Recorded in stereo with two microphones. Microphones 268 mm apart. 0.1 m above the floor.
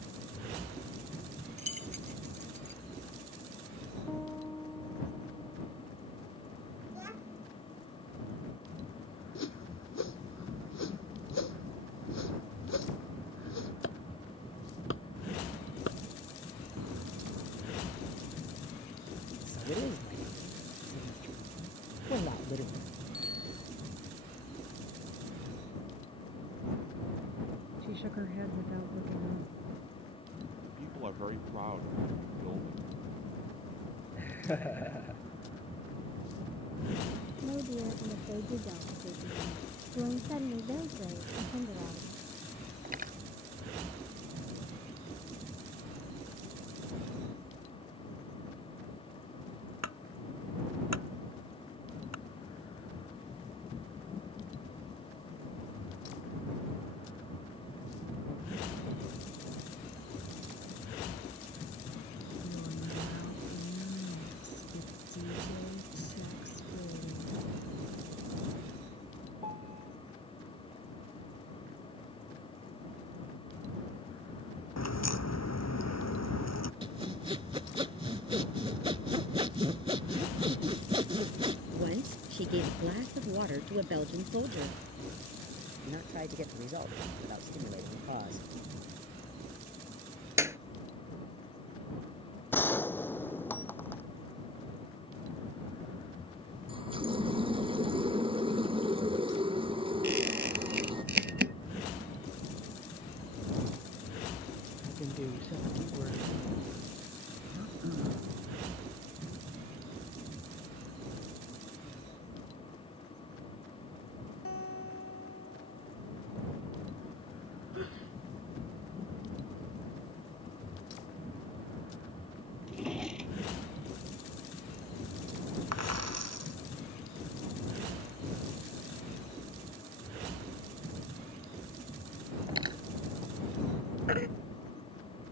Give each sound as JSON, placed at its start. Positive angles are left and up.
{"t": 1.6, "sound": "keys jangling", "side_deg": -25}
{"t": 4.1, "sound": "a piano", "side_deg": 5}
{"t": 6.9, "sound": "a child speaking", "side_deg": -10}
{"t": 9.3, "sound": "a whoosh", "side_deg": 80}
{"t": 13.8, "sound": "chopping", "side_deg": 50}
{"t": 16.8, "sound": "an explosion", "side_deg": -80}
{"t": 19.4, "sound": "a man speaking", "side_deg": 30}
{"t": 23.1, "sound": "a bicycle bell", "side_deg": -20}
{"t": 27.8, "sound": "a woman speaking", "side_deg": -40}
{"t": 30.6, "sound": "a man speaking", "side_deg": -25}
{"t": 34.2, "sound": "laughter", "side_deg": 5}
{"t": 37.4, "sound": "a woman speaking", "side_deg": -10}
{"t": 42.9, "sound": "cutlery clinking", "side_deg": -30}
{"t": 49.8, "sound": "a clunk", "side_deg": -75}
{"t": 62.4, "sound": "a woman speaking", "side_deg": 60}
{"t": 69.4, "sound": "a piano", "side_deg": -25}
{"t": 74.8, "sound": "a crack", "side_deg": 75}
{"t": 76.8, "sound": "sawing", "side_deg": -20}
{"t": 81.7, "sound": "a woman speaking", "side_deg": -50}
{"t": 85.9, "sound": "a man speaking", "side_deg": -30}
{"t": 90.4, "sound": "a clap", "side_deg": -10}
{"t": 92.5, "sound": "a gunshot", "side_deg": 10}
{"t": 96.7, "sound": "a running tap", "side_deg": -20}
{"t": 100.0, "sound": "a squeak", "side_deg": -40}
{"t": 104.8, "sound": "a man speaking", "side_deg": 5}
{"t": 107.5, "sound": "throat clearing", "side_deg": -60}
{"t": 114.5, "sound": "a guitar", "side_deg": 55}
{"t": 117.7, "sound": "a sneeze", "side_deg": -55}
{"t": 122.7, "sound": "a drawer", "side_deg": -5}
{"t": 125.7, "sound": "a dropped coin", "side_deg": -75}
{"t": 132.5, "sound": "cutlery clinking", "side_deg": -15}
{"t": 134.1, "sound": "a baby crying", "side_deg": -35}